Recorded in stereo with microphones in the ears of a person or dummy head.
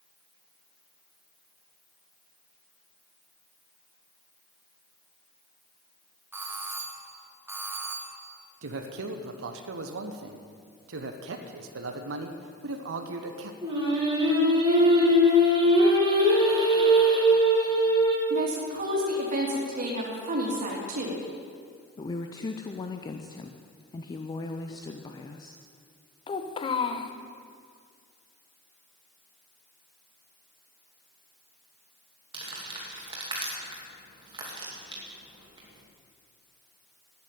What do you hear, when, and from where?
6.3 s a doorbell: 10° right (ahead or behind), 1.4 m
8.6 s a man speaking: 80° right, 1.2 m
13.6 s singing: 30° right (ahead or behind), 3.5 m
18.3 s a woman speaking: 50° right (ahead or behind), 3 m
22.0 s a woman speaking: 20° left (ahead or behind), 0.6 m
26.3 s a child speaking: 30° left (ahead or behind), 1.0 m
32.3 s crumpling: 25° right (ahead or behind), 3 m